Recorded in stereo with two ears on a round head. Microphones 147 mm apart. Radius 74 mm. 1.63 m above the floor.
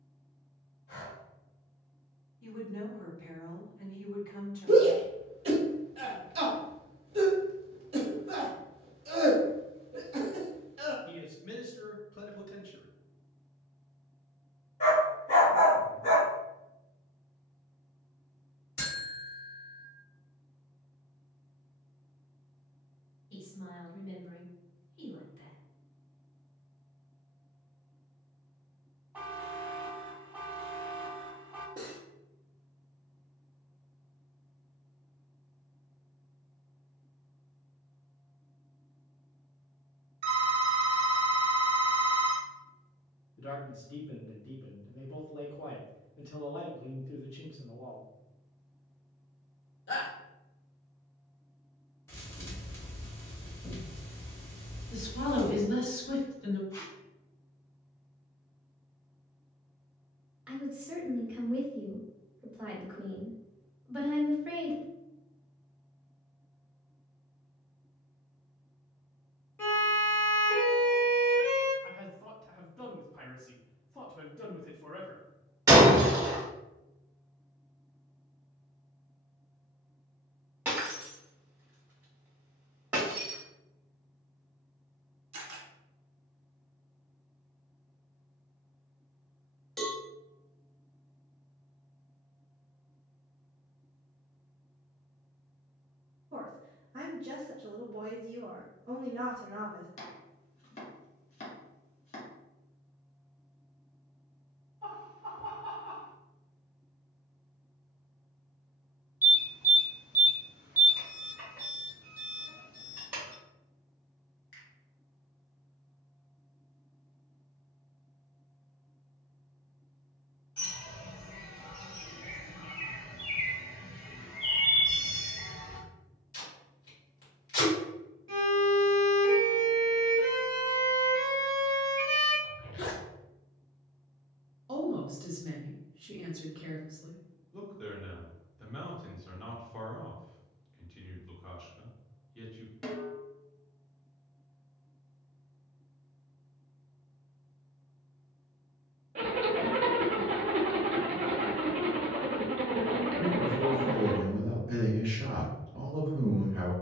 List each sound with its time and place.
0.9 s breathing: 65° left (ahead or behind), 1.4 m
2.4 s a woman speaking: 55° left (ahead or behind), 1.4 m
4.7 s a shout: 35° right (ahead or behind), 0.8 m
11.1 s a man speaking: 55° left (ahead or behind), 0.9 m
14.8 s a dog barking: 45° left (ahead or behind), 1.9 m
18.8 s a buzzer: 60° left (ahead or behind), 1.6 m
23.3 s a woman speaking: 75° left (ahead or behind), 1.5 m
29.1 s a buzzer: 10° right (ahead or behind), 0.6 m
31.8 s cutlery clinking: 30° left (ahead or behind), 1.1 m
40.2 s a phone ringing: 40° right (ahead or behind), 0.7 m
43.4 s a man speaking: 70° left (ahead or behind), 0.9 m
49.9 s a shout: 70° left (ahead or behind), 1.4 m
52.1 s a thud: 15° left (ahead or behind), 1.0 m
54.9 s a woman speaking: 75° left (ahead or behind), 1.5 m
56.7 s tape being pulled: 25° left (ahead or behind), 1.8 m
60.5 s a woman speaking: 5° right (ahead or behind), 0.9 m
69.6 s a violin: 15° left (ahead or behind), 0.6 m
71.8 s a man speaking: 10° left (ahead or behind), 0.8 m
75.7 s breaking glass: 20° right (ahead or behind), 1.4 m
80.7 s breaking glass: 10° right (ahead or behind), 1.3 m
85.3 s a camera shutter: 40° right (ahead or behind), 0.9 m
89.8 s a cowbell: centre (ahead or behind), 0.6 m
96.3 s a woman speaking: 30° right (ahead or behind), 0.8 m
100.0 s chopping: 45° left (ahead or behind), 0.8 m
104.8 s laughter: 30° right (ahead or behind), 0.9 m
109.2 s an alarm: 10° right (ahead or behind), 1.1 m
114.5 s a finger snap: 80° left, 1.5 m
120.6 s a bird: 30° left (ahead or behind), 1.1 m
126.3 s tape being pulled: 55° left (ahead or behind), 1.5 m
128.3 s a violin: 30° left (ahead or behind), 1.7 m
132.4 s a zipper: 80° left, 0.5 m
134.7 s a woman speaking: 30° right (ahead or behind), 0.8 m
137.5 s a man speaking: centre (ahead or behind), 0.9 m
142.8 s a snare drum: centre (ahead or behind), 0.7 m
149.2 s a zipper: 40° right (ahead or behind), 0.5 m
153.2 s a man speaking: 30° right (ahead or behind), 0.8 m